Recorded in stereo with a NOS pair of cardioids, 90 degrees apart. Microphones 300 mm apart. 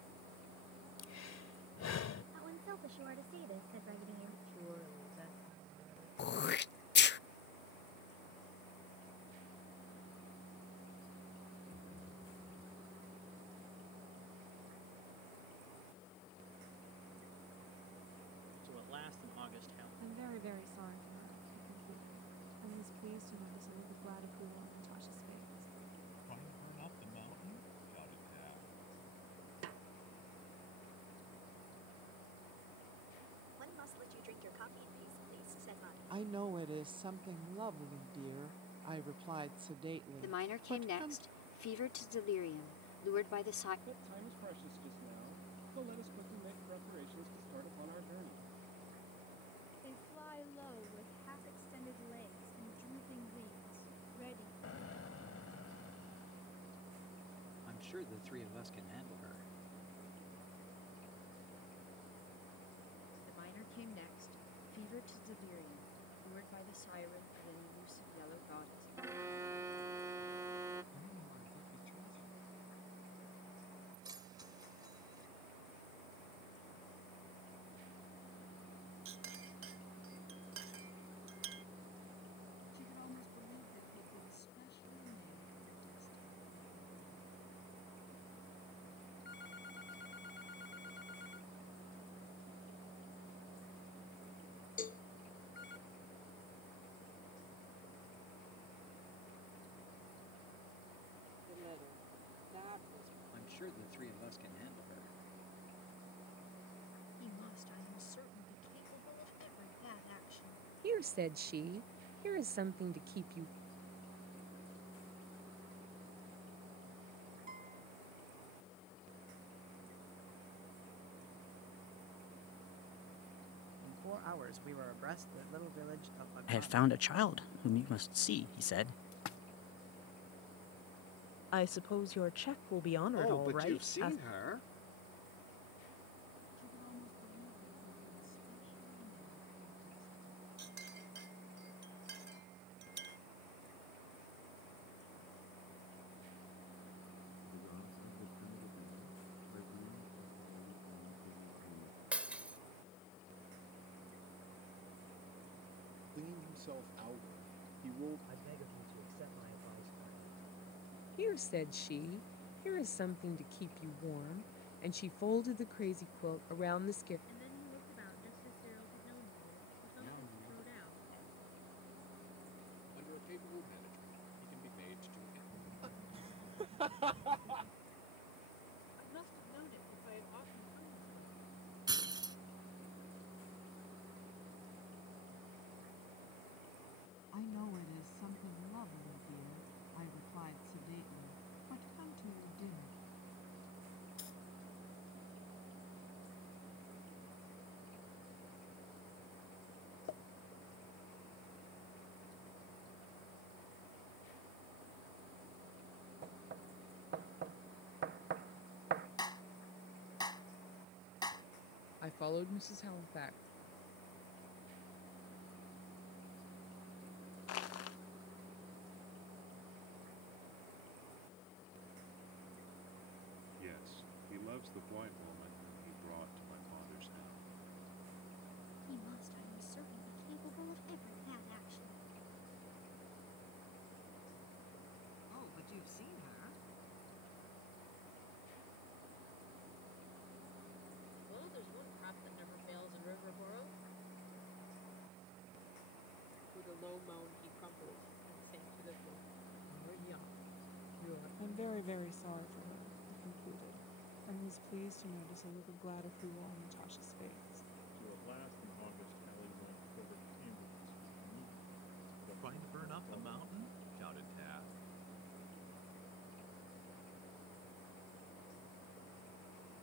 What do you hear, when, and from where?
1.0 s breathing: 60° left
2.3 s a woman speaking: 50° right
4.5 s a woman speaking: 5° right
6.2 s throat clearing: 35° left
11.7 s a thud: 65° left
18.6 s a man speaking: 50° right
20.0 s a woman speaking: 55° right
26.3 s a man speaking: 25° left
29.6 s a snare drum: 60° right
33.6 s a woman speaking: 60° right
36.1 s a woman speaking: 15° right
40.2 s a woman speaking: 70° left
43.9 s a man speaking: 35° right
49.8 s a woman speaking: 5° left
54.6 s an explosion: 50° left
57.6 s a man speaking: straight ahead
63.3 s a woman speaking: 40° left
69.0 s a violin: 10° right
70.9 s a man speaking: 40° left
73.9 s keys jangling: 15° right
79.0 s a clink: 50° right
82.7 s a woman speaking: 35° left
89.2 s a phone ringing: 40° left
94.8 s a cowbell: 30° left
101.5 s a woman speaking: 20° right
103.3 s a man speaking: 35° left
107.2 s a woman speaking: 50° left
110.8 s a woman speaking: 30° right
117.5 s a guitar: 30° right
123.8 s a man speaking: 50° right
126.5 s a man speaking: 55° left
129.1 s a splash: 70° left
131.5 s a woman speaking: 60° left
133.2 s a man speaking: 50° left
136.6 s a woman speaking: 45° left
140.6 s a clink: 35° right
147.5 s a man speaking: 70° left
152.1 s breaking glass: 5° right
156.2 s a man speaking: 30° right
158.3 s a man speaking: 65° right
161.2 s a woman speaking: 35° left
167.3 s a woman speaking: 45° left
170.0 s a man speaking: 30° left
172.9 s a man speaking: 30° left
175.5 s laughter: 20° right
179.0 s a woman speaking: 70° left
181.9 s breaking glass: 15° right
187.3 s a woman speaking: 65° left
194.2 s a dropped coin: 65° left
200.1 s a pop: 65° left
206.2 s knocking: 35° right
209.2 s a clap: 15° left
212.0 s a woman speaking: 35° left
217.5 s crushing: 55° left
223.6 s a man speaking: 45° right
228.9 s a woman speaking: 45° left
235.3 s a man speaking: 55° left
241.3 s a woman speaking: 40° left
246.5 s a woman speaking: 5° left
249.7 s a woman speaking: 40° left
251.4 s a woman speaking: 20° left
257.9 s a man speaking: 40° left
262.4 s a man speaking: 60° right